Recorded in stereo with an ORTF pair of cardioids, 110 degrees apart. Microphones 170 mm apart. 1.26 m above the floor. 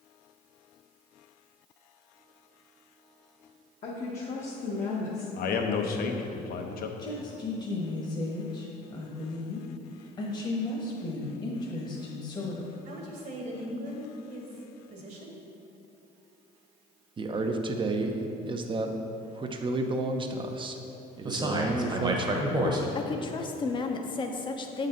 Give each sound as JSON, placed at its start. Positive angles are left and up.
{"t": 3.8, "sound": "a woman speaking", "azimuth_deg": 45, "distance_m": 0.9}
{"t": 5.4, "sound": "a man speaking", "azimuth_deg": 60, "distance_m": 0.8}
{"t": 7.0, "sound": "a woman speaking", "azimuth_deg": 25, "distance_m": 1.1}
{"t": 12.8, "sound": "a woman speaking", "azimuth_deg": -55, "distance_m": 1.4}
{"t": 17.2, "sound": "a man speaking", "azimuth_deg": -30, "distance_m": 0.6}
{"t": 21.2, "sound": "a man speaking", "azimuth_deg": -25, "distance_m": 1.0}
{"t": 22.9, "sound": "a woman speaking", "azimuth_deg": 30, "distance_m": 0.7}